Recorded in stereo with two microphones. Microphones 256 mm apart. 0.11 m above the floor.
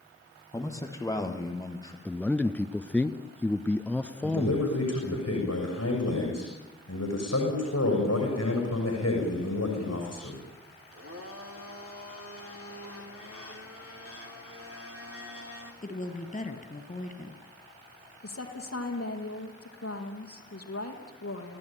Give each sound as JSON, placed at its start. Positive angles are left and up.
{"t": 0.5, "sound": "a man speaking", "side_deg": 15, "distance_m": 4.0}
{"t": 2.0, "sound": "a man speaking", "side_deg": 5, "distance_m": 1.1}
{"t": 4.2, "sound": "a man speaking", "side_deg": 80, "distance_m": 7.0}
{"t": 10.9, "sound": "a blender", "side_deg": -60, "distance_m": 4.0}
{"t": 15.8, "sound": "a woman speaking", "side_deg": 30, "distance_m": 3.0}
{"t": 18.2, "sound": "a woman speaking", "side_deg": 70, "distance_m": 4.5}